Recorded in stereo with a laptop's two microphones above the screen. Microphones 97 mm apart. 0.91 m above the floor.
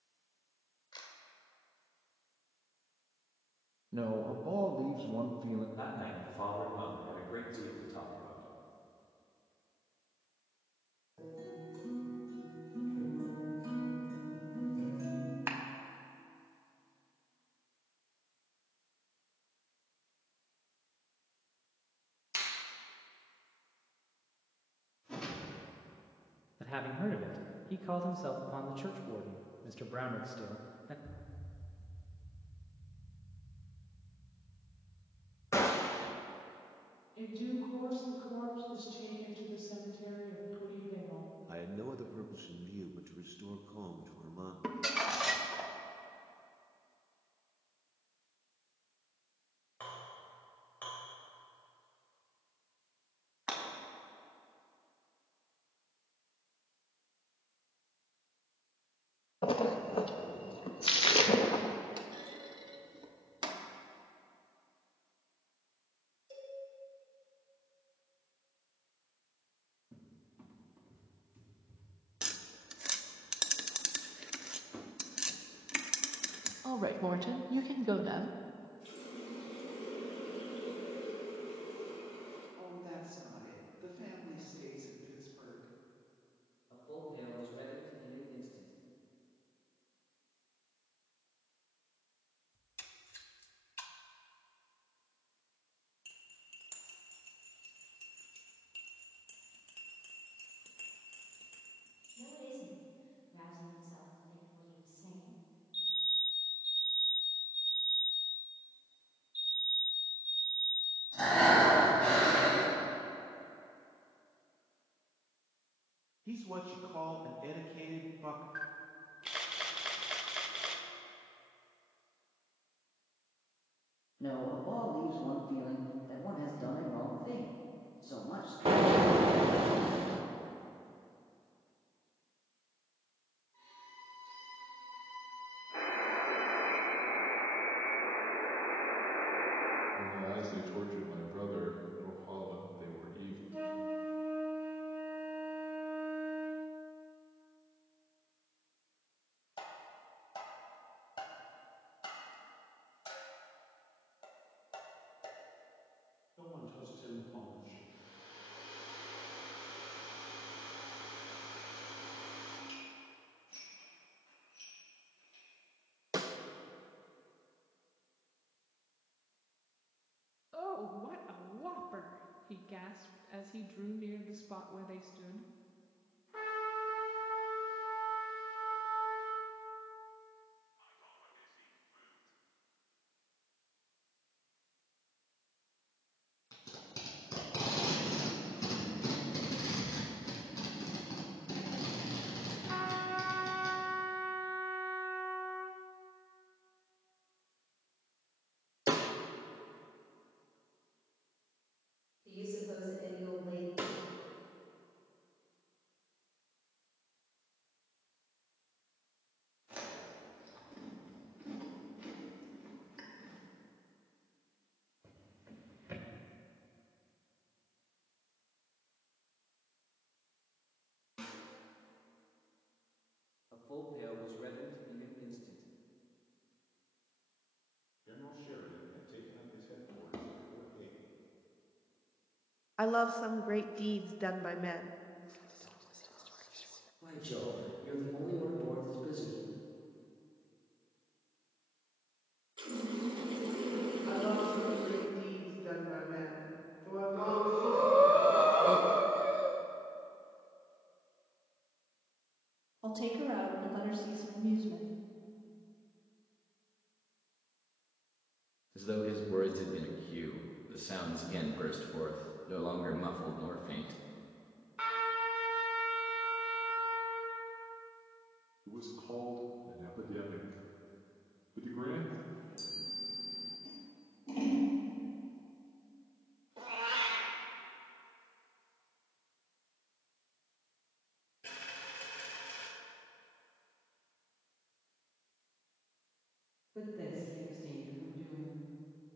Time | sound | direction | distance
0.9 | a camera shutter | 45° left (ahead or behind) | 0.9 m
3.9 | a man speaking | 45° right (ahead or behind) | 0.6 m
5.8 | a man speaking | 45° left (ahead or behind) | 2.5 m
11.2 | a guitar | 35° right (ahead or behind) | 4 m
15.5 | a clap | 25° right (ahead or behind) | 1.1 m
22.4 | a finger snap | 25° right (ahead or behind) | 0.7 m
25.1 | a whoosh | 10° left (ahead or behind) | 2 m
26.6 | a man speaking | centre (ahead or behind) | 0.7 m
31.1 | an explosion | 55° left (ahead or behind) | 0.9 m
35.5 | a gunshot | 30° left (ahead or behind) | 0.8 m
37.2 | a woman speaking | 65° left (ahead or behind) | 3.5 m
41.5 | a man speaking | 30° right (ahead or behind) | 0.6 m
44.6 | crumpling | 5° right (ahead or behind) | 0.8 m
49.8 | a clink | 20° left (ahead or behind) | 2.5 m
53.5 | breaking glass | 10° right (ahead or behind) | 2.5 m
59.4 | a splash | 60° left (ahead or behind) | 0.6 m
62.0 | a clunk | 50° right (ahead or behind) | 0.8 m
66.3 | a cowbell | 50° right (ahead or behind) | 2.5 m
69.9 | a cupboard door | 15° right (ahead or behind) | 1.6 m
72.2 | tapping | 5° right (ahead or behind) | 0.5 m
76.6 | a woman speaking | 40° right (ahead or behind) | 0.5 m
78.8 | a running tap | 85° left | 1.9 m
82.6 | a woman speaking | 50° right (ahead or behind) | 2 m
86.7 | a man speaking | 65° left (ahead or behind) | 4 m
92.5 | a splash | 25° left (ahead or behind) | 0.8 m
96.0 | cutlery clinking | 80° right | 1.2 m
102.2 | a woman speaking | 50° left (ahead or behind) | 3.5 m
105.7 | a fire alarm | 15° right (ahead or behind) | 3 m
111.2 | breathing | 10° left (ahead or behind) | 2 m
116.3 | a man speaking | 20° right (ahead or behind) | 0.9 m
118.5 | a camera shutter | 10° right (ahead or behind) | 0.6 m
124.2 | a man speaking | 45° left (ahead or behind) | 1.4 m
128.7 | an explosion | 65° right (ahead or behind) | 1.1 m
133.5 | a violin | 25° left (ahead or behind) | 3.5 m
135.7 | a buzzer | 45° left (ahead or behind) | 3 m
140.0 | a man speaking | 40° right (ahead or behind) | 2 m
143.5 | a flute | 15° right (ahead or behind) | 0.7 m
149.6 | tapping | 50° left (ahead or behind) | 1.9 m
156.4 | a man speaking | 45° left (ahead or behind) | 3.5 m
157.9 | a hair dryer | 50° left (ahead or behind) | 3.5 m
162.7 | dishes clattering | 75° left (ahead or behind) | 4 m
166.1 | a snare drum | 35° right (ahead or behind) | 0.5 m
170.5 | a woman speaking | 10° right (ahead or behind) | 0.7 m
176.3 | a trumpet | 10° right (ahead or behind) | 4 m
180.8 | whispering | 40° left (ahead or behind) | 1.1 m
186.5 | tape being pulled | 35° left (ahead or behind) | 3 m
192.7 | a trumpet | 20° right (ahead or behind) | 0.7 m
198.9 | a snare drum | 35° right (ahead or behind) | 0.8 m
202.2 | a woman speaking | 25° right (ahead or behind) | 4.5 m
203.8 | a snare drum | 20° right (ahead or behind) | 0.7 m
209.7 | chewing | 15° right (ahead or behind) | 1.5 m
215.0 | a drawer | 25° right (ahead or behind) | 2.5 m
221.2 | a snare drum | 5° left (ahead or behind) | 1.4 m
223.5 | a man speaking | 40° left (ahead or behind) | 2 m
228.1 | a man speaking | 50° left (ahead or behind) | 2.5 m
229.9 | a drawer | 25° left (ahead or behind) | 1.4 m
232.8 | a woman speaking | 10° left (ahead or behind) | 0.7 m
235.3 | whispering | 10° left (ahead or behind) | 0.5 m
237.0 | a man speaking | 10° left (ahead or behind) | 2.5 m
242.6 | a running tap | 50° right (ahead or behind) | 0.7 m
244.1 | a woman speaking | 10° left (ahead or behind) | 3.5 m
247.2 | breathing | 15° right (ahead or behind) | 1.3 m
252.8 | a woman speaking | 55° right (ahead or behind) | 1.6 m
258.8 | a man speaking | 15° left (ahead or behind) | 1.2 m
264.8 | a trumpet | 15° right (ahead or behind) | 1.5 m
268.7 | a man speaking | 75° right (ahead or behind) | 1.3 m
272.3 | a chime | 25° left (ahead or behind) | 3 m
273.6 | scissors | 65° left (ahead or behind) | 2.5 m
276.6 | a cat meowing | 60° right (ahead or behind) | 1.7 m
281.4 | a dropped coin | 20° left (ahead or behind) | 2 m
286.8 | a woman speaking | 5° right (ahead or behind) | 2 m